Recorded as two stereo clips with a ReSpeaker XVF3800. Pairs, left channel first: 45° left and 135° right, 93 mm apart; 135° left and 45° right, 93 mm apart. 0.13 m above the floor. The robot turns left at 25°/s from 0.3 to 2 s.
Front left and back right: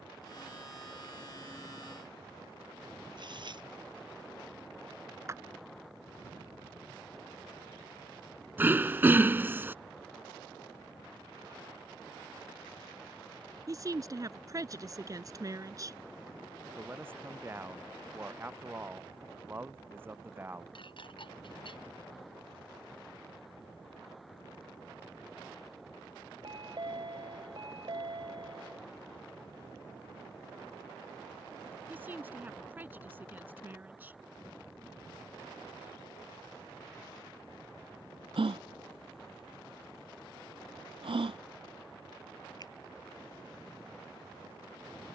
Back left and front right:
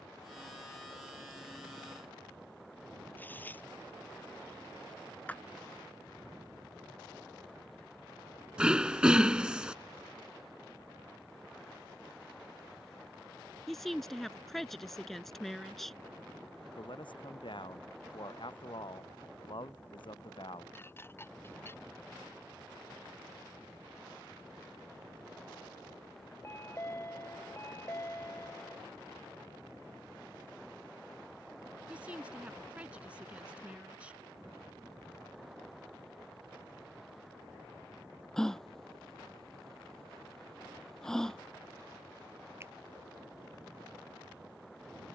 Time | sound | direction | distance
3.2 | tearing paper | 160° right | ?
5.3 | a clap | 165° right | ?
8.6 | throat clearing | 110° right | ?
13.7 | a woman speaking | 140° right | ?
16.8 | a man speaking | 160° left | ?
20.8 | dishes clattering | 70° left | ?
26.4 | a chime | 165° right | ?
31.9 | a woman speaking | 100° right | ?
38.4 | a gasp | 140° right | ?
42.6 | a finger snap | 10° left | ?